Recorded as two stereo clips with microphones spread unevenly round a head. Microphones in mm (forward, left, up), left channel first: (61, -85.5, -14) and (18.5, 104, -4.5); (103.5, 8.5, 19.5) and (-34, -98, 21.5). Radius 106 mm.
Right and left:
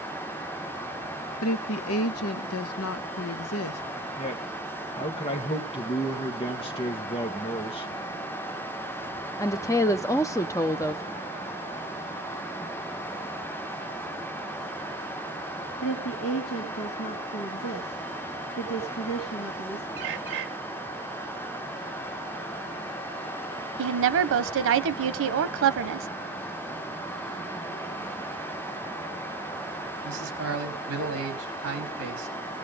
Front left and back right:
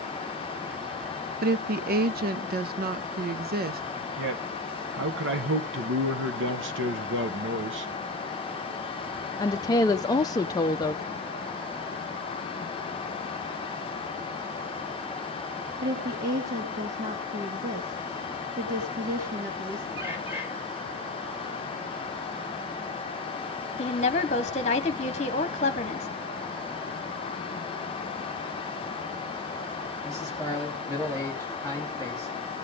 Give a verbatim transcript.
But if the agent does not pre-exist, Hey, how could I hope to lure her downstairs without Morris? And the tale is also told of. But if the agent does not pre-exist, the desperation of the listener. He never boasted either beauty or cleverness. Missus Farrell, middle-aged, kind-faced,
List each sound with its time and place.
1.4 s a woman speaking: 105° right, 0.6 m
4.2 s a man speaking: 145° right, 1.2 m
9.4 s a woman speaking: 10° right, 0.5 m
15.8 s a woman speaking: 100° right, 2 m
20.0 s a bird: 135° left, 2.5 m
23.8 s a woman speaking: 100° left, 1.0 m
30.0 s a man speaking: 140° left, 3.5 m